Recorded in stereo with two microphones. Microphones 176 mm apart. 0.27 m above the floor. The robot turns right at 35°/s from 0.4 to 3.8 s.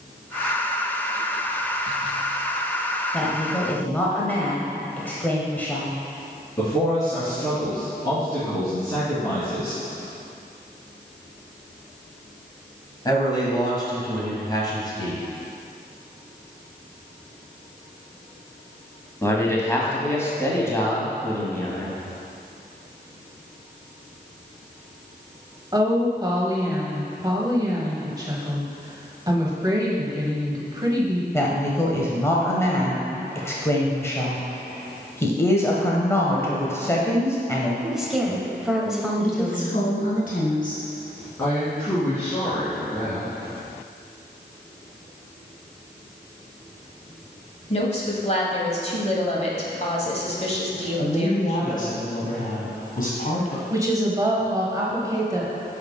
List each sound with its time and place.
3.1 s a woman speaking: 5° left (ahead or behind), 0.9 m; by 5.9 s 10° left (ahead or behind), 0.9 m
6.6 s a man speaking: 20° left (ahead or behind), 2.5 m
13.1 s a man speaking: 25° left (ahead or behind), 1.8 m
19.2 s a man speaking: 15° left (ahead or behind), 1.4 m
25.7 s a woman speaking: 25° right (ahead or behind), 1.3 m
31.3 s a woman speaking: 15° left (ahead or behind), 0.9 m
37.8 s a woman speaking: centre (ahead or behind), 0.9 m
39.2 s a woman speaking: 50° left (ahead or behind), 1.7 m
41.4 s a man speaking: 15° left (ahead or behind), 2.5 m
47.7 s a woman speaking: 40° left (ahead or behind), 1.2 m
51.0 s a woman speaking: 50° left (ahead or behind), 1.8 m
53.7 s a woman speaking: 20° right (ahead or behind), 1.2 m